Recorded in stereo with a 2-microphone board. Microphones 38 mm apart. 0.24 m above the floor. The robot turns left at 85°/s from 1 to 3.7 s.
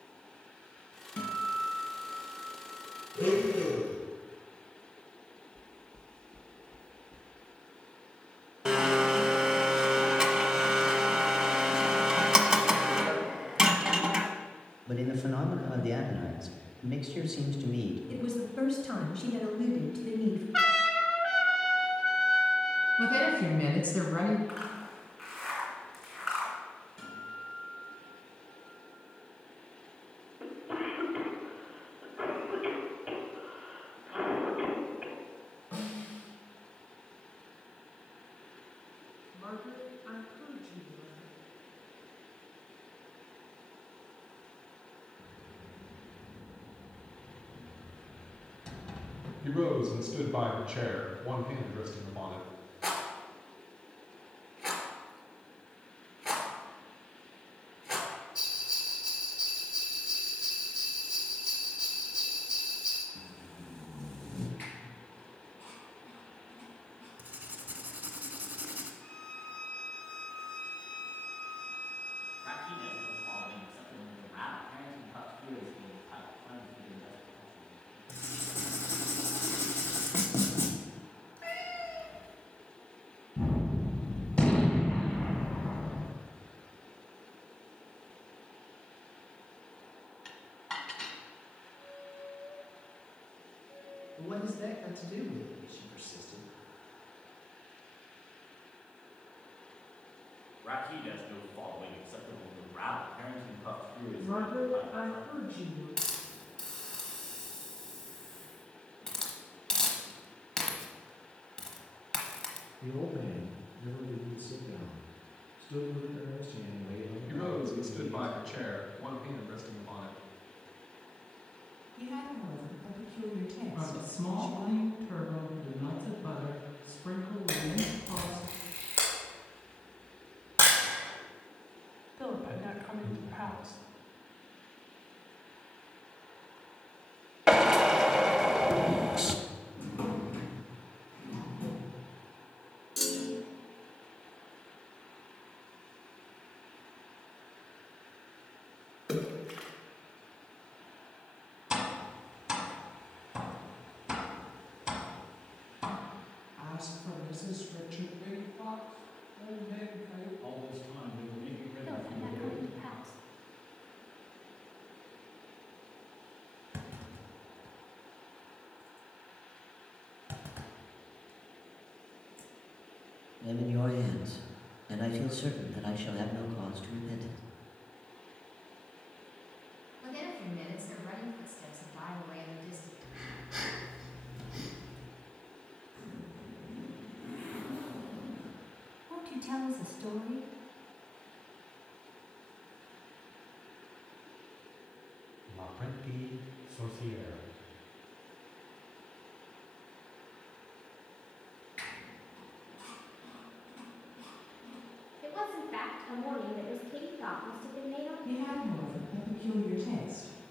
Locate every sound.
1.2 s a guitar: 40° left, 1.8 m; by 3.0 s 120° right, 1.8 m
3.1 s a blender: 110° left, 2 m; by 4.0 s 65° left, 2 m
5.5 s footsteps: 70° left (ahead or behind), 1.0 m; by 7.3 s 85° left, 1.9 m
8.7 s a blender: 20° right (ahead or behind), 0.7 m
14.9 s a man speaking: 10° right (ahead or behind), 1.0 m
18.1 s a woman speaking: 20° left (ahead or behind), 1.0 m
20.5 s a trumpet: 10° left (ahead or behind), 0.6 m
23.0 s a woman speaking: 40° left (ahead or behind), 2.0 m
24.5 s a zipper: 10° left (ahead or behind), 3 m
27.0 s a guitar: 20° left (ahead or behind), 3 m
30.4 s a cough: 20° right (ahead or behind), 1.3 m
35.7 s a snare drum: 55° left (ahead or behind), 3 m
39.3 s a woman speaking: 5° right (ahead or behind), 2 m
45.2 s a sliding door: 20° left (ahead or behind), 0.9 m
49.4 s a man speaking: 25° right (ahead or behind), 1.5 m
52.8 s a rattle: 5° left (ahead or behind), 1.3 m
58.4 s a bell: 20° right (ahead or behind), 1.4 m
63.1 s tape being pulled: 15° left (ahead or behind), 1.1 m
64.6 s a squeak: 55° left (ahead or behind), 3 m
67.2 s writing: 55° right (ahead or behind), 0.7 m
69.0 s a violin: 30° left (ahead or behind), 1.6 m
72.4 s a man speaking: 5° left (ahead or behind), 1.9 m
78.1 s writing: 75° left (ahead or behind), 1.4 m
81.4 s a cat meowing: 45° left (ahead or behind), 1.4 m
83.4 s a gunshot: 30° left (ahead or behind), 1.1 m
90.2 s dishes clattering: 15° left (ahead or behind), 0.8 m
91.7 s a squeak: 70° left (ahead or behind), 3.5 m
94.2 s a man speaking: 60° left (ahead or behind), 2.5 m
100.6 s a man speaking: 55° left (ahead or behind), 1.9 m
104.2 s a woman speaking: 40° left (ahead or behind), 2.5 m
106.0 s a hiss: 15° left (ahead or behind), 1.0 m
112.8 s a man speaking: 55° left (ahead or behind), 3 m
117.3 s a man speaking: 10° left (ahead or behind), 2.0 m
122.0 s a woman speaking: centre (ahead or behind), 1.4 m
123.7 s a woman speaking: 50° left (ahead or behind), 2 m
127.5 s a camera shutter: 75° left (ahead or behind), 2.5 m
132.2 s a woman speaking: 25° right (ahead or behind), 1.2 m
137.5 s a drill: 15° right (ahead or behind), 0.5 m
139.8 s a drawer: 60° left (ahead or behind), 1.3 m
143.0 s a clunk: 5° left (ahead or behind), 0.5 m
149.1 s a splash: centre (ahead or behind), 1.1 m
151.7 s tapping: 15° right (ahead or behind), 1.2 m
156.6 s a woman speaking: 5° left (ahead or behind), 2.5 m
158.2 s a woman speaking: 30° left (ahead or behind), 1.8 m
160.4 s a man speaking: 25° left (ahead or behind), 2 m
161.8 s a woman speaking: 5° left (ahead or behind), 1.2 m
166.7 s a clunk: 75° right (ahead or behind), 0.9 m
173.4 s a man speaking: 25° left (ahead or behind), 1.0 m
180.0 s a woman speaking: 40° left (ahead or behind), 2 m
183.0 s breathing: 5° right (ahead or behind), 1.3 m
185.9 s a zipper: 65° left (ahead or behind), 3 m
189.1 s a woman speaking: 40° right (ahead or behind), 1.2 m
195.5 s a man speaking: 25° right (ahead or behind), 1.3 m
201.8 s a squeak: 45° left (ahead or behind), 2.5 m
205.2 s a woman speaking: 40° left (ahead or behind), 3 m
208.2 s a woman speaking: 45° left (ahead or behind), 2.5 m